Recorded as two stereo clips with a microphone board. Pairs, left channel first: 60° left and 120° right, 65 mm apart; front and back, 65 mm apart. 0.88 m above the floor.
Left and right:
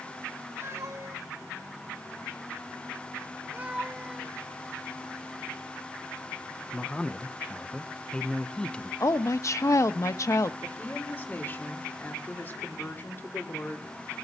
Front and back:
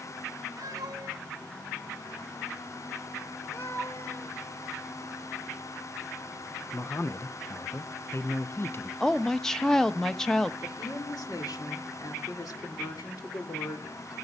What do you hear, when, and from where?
0.6 s a cat meowing: 165° right, 1.2 m; by 4.4 s 45° right, 2.0 m
6.7 s a man speaking: 5° right, 0.6 m
9.0 s a woman speaking: 80° left, 0.8 m
10.6 s a woman speaking: 5° left, 3 m